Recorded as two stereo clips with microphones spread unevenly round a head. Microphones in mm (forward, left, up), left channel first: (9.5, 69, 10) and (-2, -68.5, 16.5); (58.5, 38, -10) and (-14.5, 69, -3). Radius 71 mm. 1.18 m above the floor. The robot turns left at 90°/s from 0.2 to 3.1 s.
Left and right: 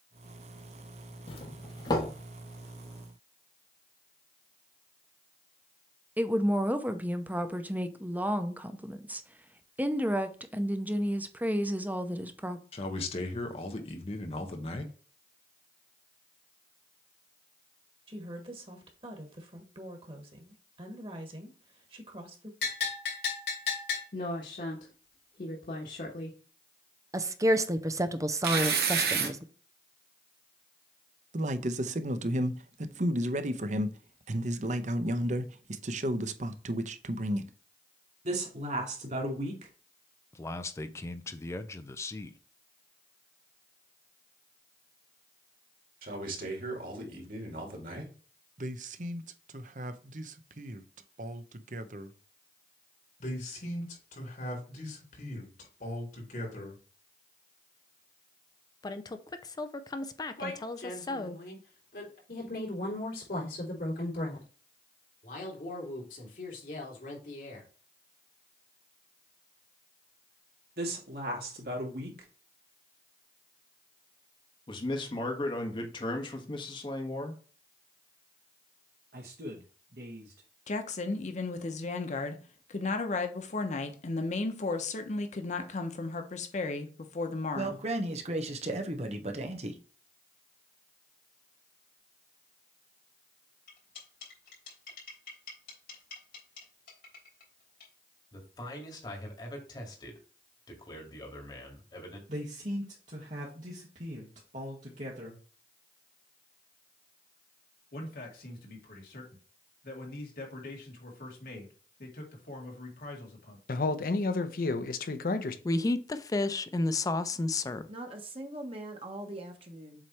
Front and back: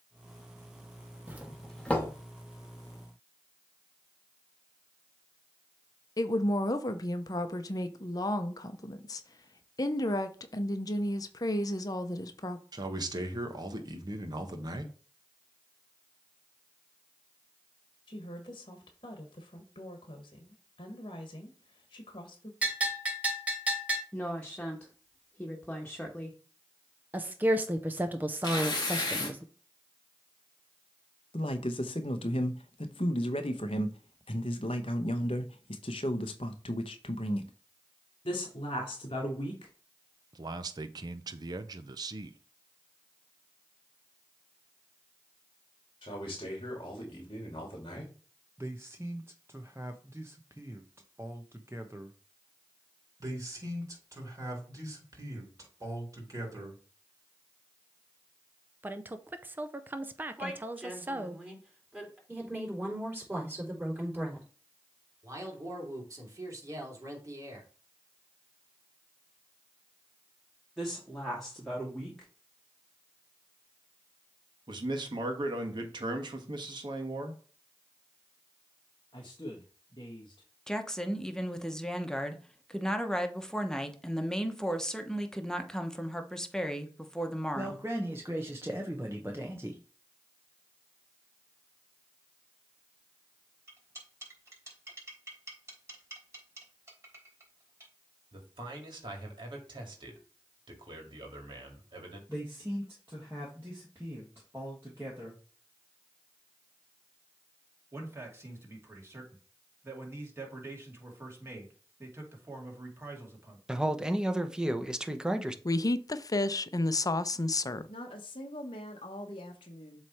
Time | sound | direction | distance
1.3 | a doorbell | 95° left | 1.4 m
6.2 | a woman speaking | 20° right | 0.7 m
12.7 | a man speaking | 130° left | 1.3 m
18.1 | a woman speaking | 45° right | 1.4 m
22.6 | a bell | 85° left | 3 m
24.1 | a woman speaking | 55° left | 1.3 m
27.1 | a woman speaking | 145° right | 0.6 m
28.4 | tearing paper | 90° right | 1.1 m
31.3 | a man speaking | 60° right | 0.7 m
38.2 | a woman speaking | 60° right | 2.5 m
40.3 | a man speaking | 145° left | 0.6 m
46.0 | a man speaking | 75° right | 2.5 m
48.6 | a man speaking | 130° right | 0.7 m
53.2 | a man speaking | 115° left | 4 m
58.8 | a woman speaking | 105° left | 0.7 m
60.4 | a woman speaking | 85° left | 3 m
62.3 | a woman speaking | 90° left | 3.5 m
65.2 | a man speaking | 115° left | 2.5 m
70.8 | a woman speaking | 110° right | 2.5 m
74.7 | a man speaking | 140° left | 1.4 m
79.1 | a man speaking | 80° right | 1.1 m
80.7 | a woman speaking | 55° left | 1.1 m
87.5 | a man speaking | 130° right | 1.0 m
93.7 | cutlery clinking | 105° left | 3.5 m
98.3 | a man speaking | 145° left | 1.9 m
102.3 | a man speaking | 130° right | 1.6 m
107.9 | a man speaking | 100° left | 2.5 m
113.7 | a man speaking | 75° left | 0.9 m
115.7 | a woman speaking | 20° left | 0.5 m
117.9 | a woman speaking | 45° right | 0.9 m